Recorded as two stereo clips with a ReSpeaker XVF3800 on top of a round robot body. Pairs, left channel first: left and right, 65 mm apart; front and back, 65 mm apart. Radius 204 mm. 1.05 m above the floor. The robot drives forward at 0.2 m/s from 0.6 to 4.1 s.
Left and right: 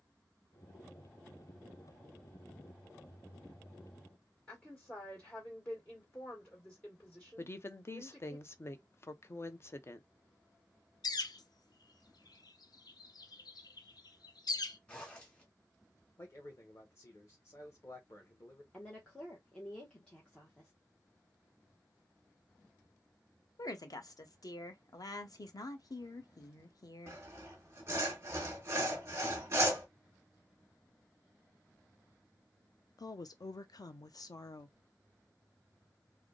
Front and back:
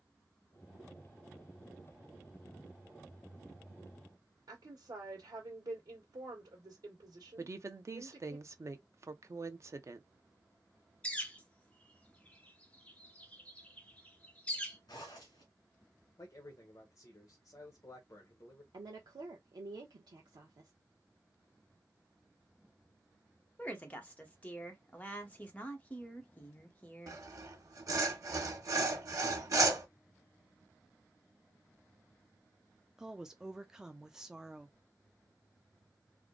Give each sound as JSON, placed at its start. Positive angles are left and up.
{"t": 4.5, "sound": "a woman speaking", "azimuth_deg": 165, "distance_m": 1.4}
{"t": 7.4, "sound": "a woman speaking", "azimuth_deg": 140, "distance_m": 0.7}
{"t": 11.0, "sound": "a bird", "azimuth_deg": 70, "distance_m": 0.6}
{"t": 14.9, "sound": "a zipper", "azimuth_deg": 20, "distance_m": 1.7}
{"t": 16.2, "sound": "a man speaking", "azimuth_deg": 45, "distance_m": 1.1}
{"t": 18.7, "sound": "a woman speaking", "azimuth_deg": 170, "distance_m": 0.7}
{"t": 23.6, "sound": "a woman speaking", "azimuth_deg": 65, "distance_m": 1.1}
{"t": 27.1, "sound": "sawing", "azimuth_deg": -145, "distance_m": 1.1}
{"t": 33.0, "sound": "a woman speaking", "azimuth_deg": 100, "distance_m": 0.5}